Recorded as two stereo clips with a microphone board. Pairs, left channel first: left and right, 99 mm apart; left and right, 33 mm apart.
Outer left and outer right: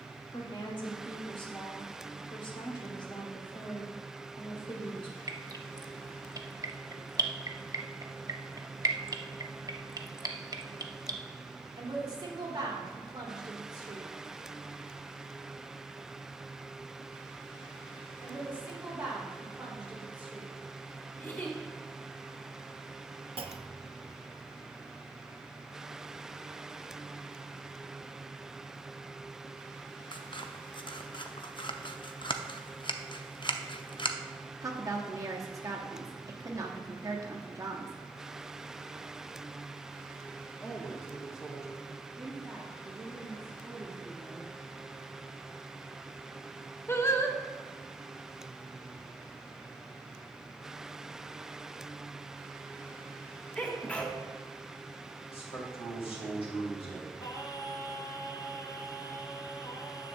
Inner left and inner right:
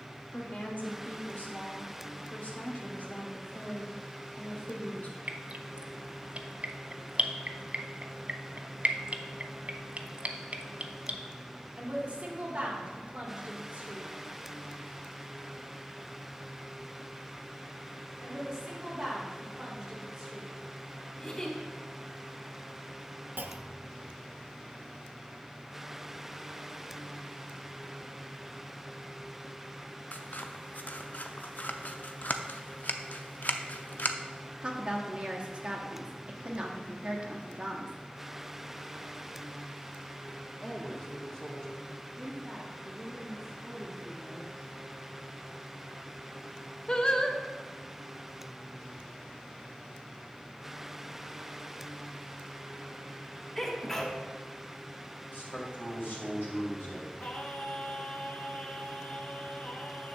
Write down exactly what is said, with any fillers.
For bands and people small, for something is on the play, and the food. And with a single bound, he plunged into the street. And with a single bound, he plunged into the street. Talk about the nearest Scotland. It could not be compared to Uncle John's. Spectral soldiers.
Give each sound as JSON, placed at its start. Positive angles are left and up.
{"t": 0.3, "sound": "a woman speaking", "side_deg": 55, "distance_m": 2.0}
{"t": 5.3, "sound": "dripping", "side_deg": -40, "distance_m": 0.7}
{"t": 11.8, "sound": "a woman speaking", "side_deg": -45, "distance_m": 2.0}
{"t": 18.2, "sound": "a woman speaking", "side_deg": -15, "distance_m": 3.0}
{"t": 21.1, "sound": "a giggle", "side_deg": 25, "distance_m": 2.5}
{"t": 23.4, "sound": "a clunk", "side_deg": -65, "distance_m": 0.5}
{"t": 30.1, "sound": "scissors", "side_deg": 55, "distance_m": 0.6}
{"t": 34.6, "sound": "a woman speaking", "side_deg": -35, "distance_m": 1.3}
{"t": 40.6, "sound": "a man speaking", "side_deg": 35, "distance_m": 2.0}
{"t": 42.2, "sound": "a woman speaking", "side_deg": -5, "distance_m": 1.3}
{"t": 46.9, "sound": "singing", "side_deg": 25, "distance_m": 0.8}
{"t": 53.5, "sound": "a sneeze", "side_deg": 10, "distance_m": 1.6}
{"t": 55.3, "sound": "a man speaking", "side_deg": 75, "distance_m": 3.0}
{"t": 57.2, "sound": "singing", "side_deg": 40, "distance_m": 0.7}